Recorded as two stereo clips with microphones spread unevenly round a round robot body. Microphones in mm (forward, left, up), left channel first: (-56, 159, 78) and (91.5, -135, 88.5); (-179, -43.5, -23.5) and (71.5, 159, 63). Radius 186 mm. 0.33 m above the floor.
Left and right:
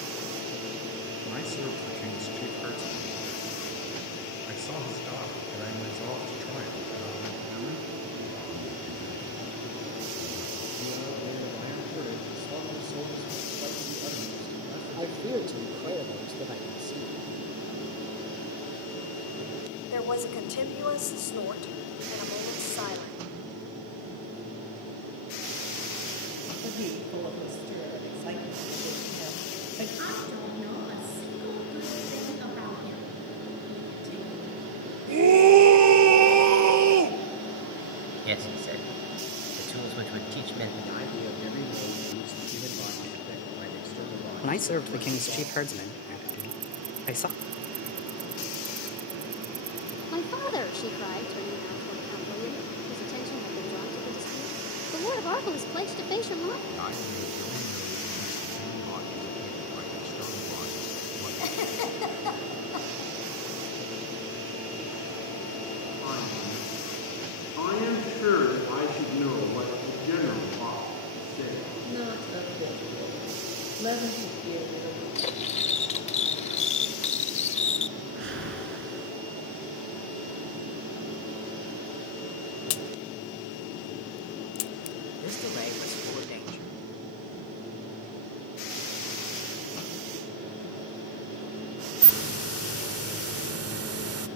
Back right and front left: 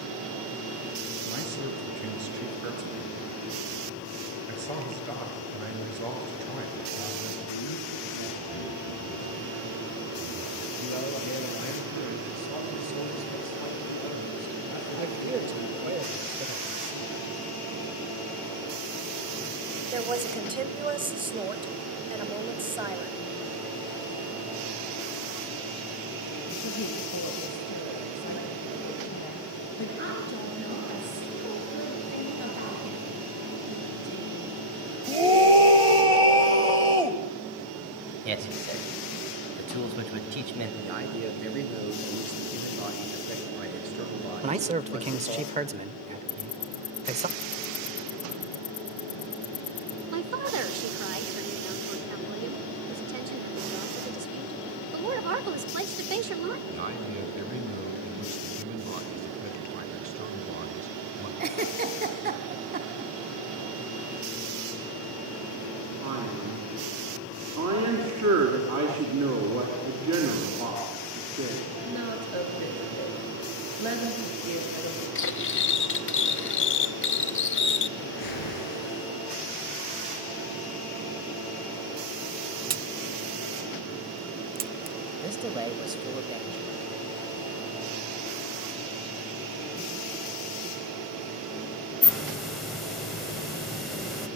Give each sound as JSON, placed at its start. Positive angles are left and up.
{"t": 1.2, "sound": "a man speaking", "azimuth_deg": 30, "distance_m": 6.0}
{"t": 7.5, "sound": "a man speaking", "azimuth_deg": -115, "distance_m": 6.5}
{"t": 10.8, "sound": "a man speaking", "azimuth_deg": 15, "distance_m": 6.0}
{"t": 15.0, "sound": "a man speaking", "azimuth_deg": 0, "distance_m": 1.3}
{"t": 19.9, "sound": "a woman speaking", "azimuth_deg": 125, "distance_m": 2.0}
{"t": 26.6, "sound": "a woman speaking", "azimuth_deg": -75, "distance_m": 7.5}
{"t": 30.0, "sound": "a woman speaking", "azimuth_deg": -5, "distance_m": 7.5}
{"t": 35.1, "sound": "a scream", "azimuth_deg": -45, "distance_m": 1.3}
{"t": 38.2, "sound": "a man speaking", "azimuth_deg": -10, "distance_m": 2.0}
{"t": 40.8, "sound": "a man speaking", "azimuth_deg": 50, "distance_m": 4.5}
{"t": 44.4, "sound": "a man speaking", "azimuth_deg": 120, "distance_m": 0.9}
{"t": 46.3, "sound": "ticking", "azimuth_deg": -105, "distance_m": 7.5}
{"t": 50.1, "sound": "a woman speaking", "azimuth_deg": 55, "distance_m": 1.1}
{"t": 56.7, "sound": "a man speaking", "azimuth_deg": 95, "distance_m": 3.5}
{"t": 61.4, "sound": "a giggle", "azimuth_deg": 100, "distance_m": 3.5}
{"t": 66.0, "sound": "a man speaking", "azimuth_deg": 75, "distance_m": 5.0}
{"t": 71.8, "sound": "a woman speaking", "azimuth_deg": 15, "distance_m": 6.0}
{"t": 75.2, "sound": "cutlery clinking", "azimuth_deg": -175, "distance_m": 0.8}
{"t": 78.0, "sound": "a whoosh", "azimuth_deg": -115, "distance_m": 5.5}
{"t": 82.7, "sound": "a crack", "azimuth_deg": 110, "distance_m": 0.5}
{"t": 85.2, "sound": "a man speaking", "azimuth_deg": 125, "distance_m": 1.3}
{"t": 92.0, "sound": "a hiss", "azimuth_deg": -70, "distance_m": 1.2}